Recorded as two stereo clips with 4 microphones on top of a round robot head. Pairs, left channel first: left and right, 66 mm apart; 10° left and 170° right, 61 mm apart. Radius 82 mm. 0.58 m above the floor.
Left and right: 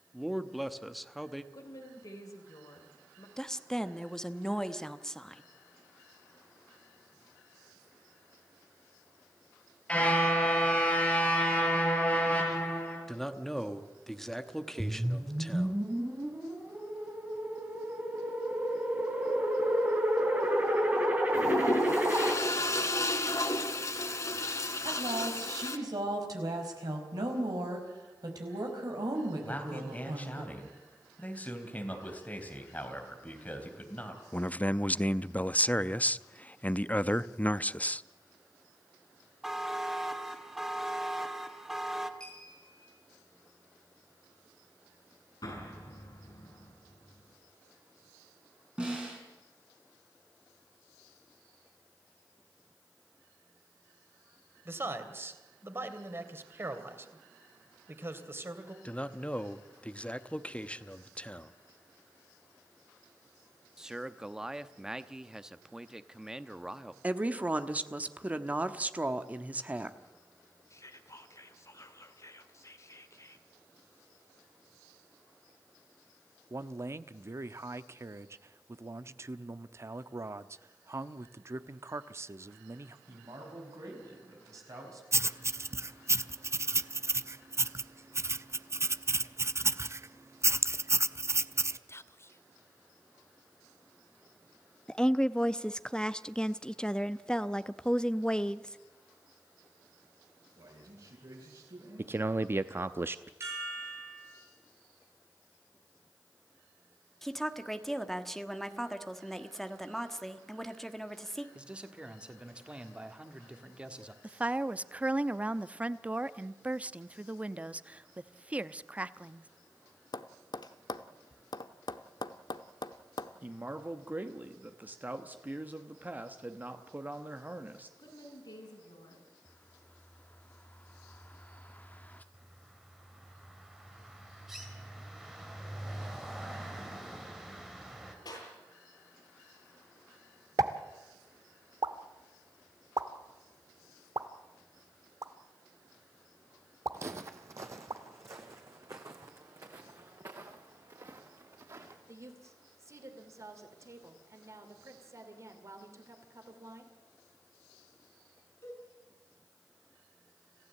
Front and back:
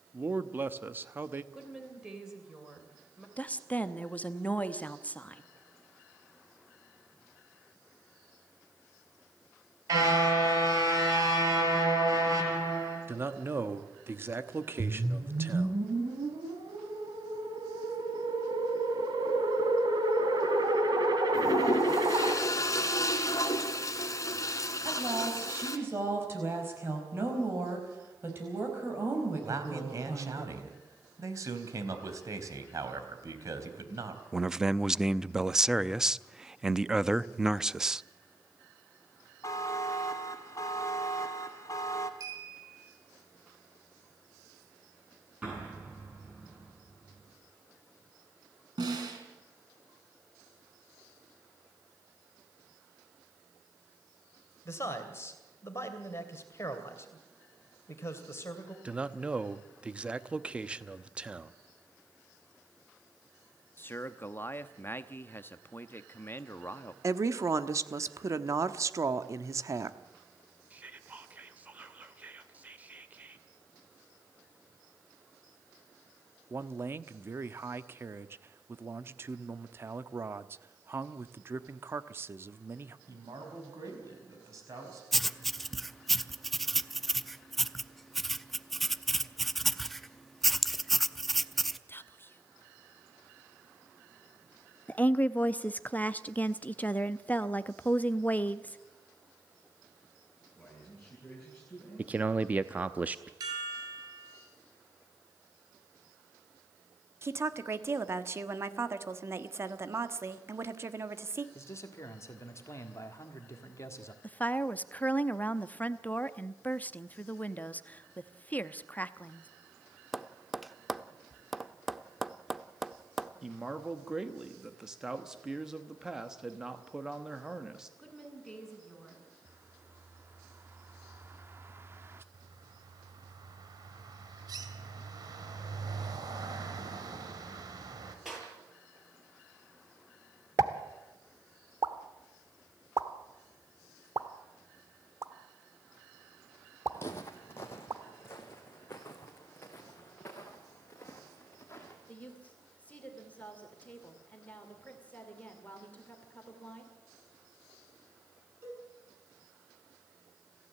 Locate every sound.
0.1 s a man speaking: straight behind, 1.1 m
1.5 s a woman speaking: 115° left, 3.5 m
3.4 s a woman speaking: 20° left, 1.2 m
9.9 s a car horn: 165° left, 5 m
13.1 s a man speaking: 170° left, 1.3 m
14.8 s a whoosh: 160° right, 2.5 m
21.3 s a toilet flushing: 50° left, 1.6 m
24.9 s a woman speaking: 115° right, 5 m
29.4 s a man speaking: 160° left, 3.5 m
34.3 s a man speaking: 120° left, 0.6 m
39.4 s a buzzer: 5° right, 2 m
42.2 s a clink: 170° left, 8.5 m
45.4 s an explosion: 125° left, 9 m
48.8 s a snare drum: 170° right, 4.5 m
54.6 s a man speaking: 40° right, 2.5 m
58.9 s a man speaking: 140° left, 1.0 m
63.8 s a man speaking: 15° right, 0.9 m
67.0 s a woman speaking: 155° right, 1.1 m
70.7 s whispering: 130° left, 2 m
76.5 s a man speaking: 125° right, 0.9 m
83.1 s a man speaking: 130° right, 5 m
85.1 s writing: 75° right, 0.7 m
91.9 s whispering: 55° left, 1.0 m
94.9 s a woman speaking: 30° left, 0.6 m
100.5 s a man speaking: 75° right, 7.5 m
102.0 s a man speaking: 115° right, 0.7 m
103.4 s a chime: 145° right, 4.5 m
107.2 s a woman speaking: 175° left, 1.6 m
111.5 s a man speaking: 20° right, 1.7 m
114.2 s a woman speaking: 35° right, 0.8 m
120.1 s tapping: 100° left, 0.7 m
123.4 s a man speaking: 100° right, 1.3 m
128.0 s a woman speaking: 100° left, 8.5 m
129.4 s a bird: 150° left, 1.4 m
132.3 s a bird: 175° right, 3 m
138.2 s a clap: 110° left, 9.5 m
140.6 s a pop: 125° right, 1.1 m
146.9 s footsteps: 45° right, 1.2 m; by 152.0 s 50° right, 4.5 m
152.1 s a woman speaking: 55° right, 2.5 m
158.6 s a cowbell: 145° left, 8 m